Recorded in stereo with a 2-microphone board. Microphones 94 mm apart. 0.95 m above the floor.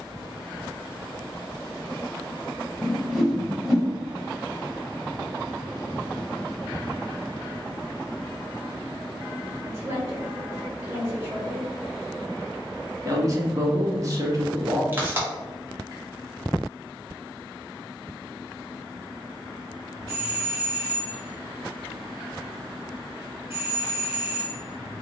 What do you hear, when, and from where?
2.8 s a whoosh: centre (ahead or behind), 1.8 m
9.7 s a woman speaking: 30° right (ahead or behind), 1.9 m
13.1 s a man speaking: 35° right (ahead or behind), 1.1 m
14.9 s a pop: 20° right (ahead or behind), 1.3 m
20.1 s a doorbell: 25° right (ahead or behind), 1.0 m